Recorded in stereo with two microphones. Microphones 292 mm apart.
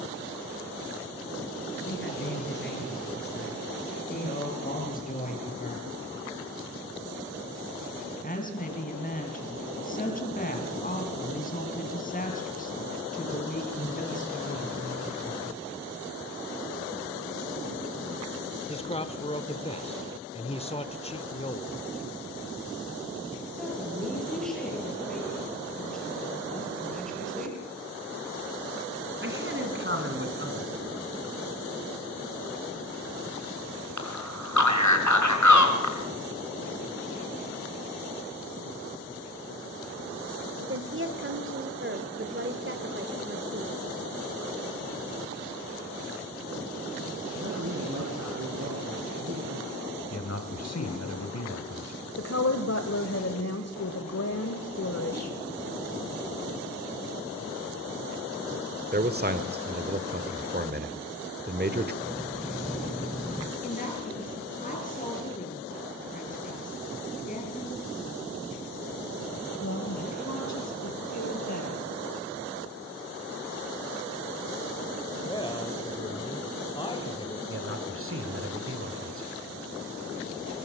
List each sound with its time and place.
1.9 s a man speaking: 40° left (ahead or behind), 6.5 m; by 5.9 s 25° left (ahead or behind), 8 m
8.2 s a woman speaking: 30° left (ahead or behind), 3.5 m
13.7 s a man speaking: 25° left (ahead or behind), 7.5 m
18.7 s a man speaking: 20° left (ahead or behind), 1.0 m
23.6 s a woman speaking: centre (ahead or behind), 8.5 m
29.2 s a man speaking: 40° right (ahead or behind), 3 m
34.0 s a man speaking: 75° left (ahead or behind), 4 m
40.7 s a woman speaking: 40° right (ahead or behind), 1.2 m
47.4 s a man speaking: 60° right (ahead or behind), 5.5 m
50.1 s a man speaking: 55° left (ahead or behind), 1.6 m
52.2 s a woman speaking: 55° left (ahead or behind), 1.3 m
58.9 s a man speaking: 35° right (ahead or behind), 1.1 m
62.0 s keys jangling: centre (ahead or behind), 1.8 m
63.6 s a woman speaking: 25° left (ahead or behind), 5.5 m
69.6 s a woman speaking: 65° left (ahead or behind), 8 m
75.2 s a man speaking: 15° left (ahead or behind), 1.4 m
77.5 s a man speaking: 45° right (ahead or behind), 1.6 m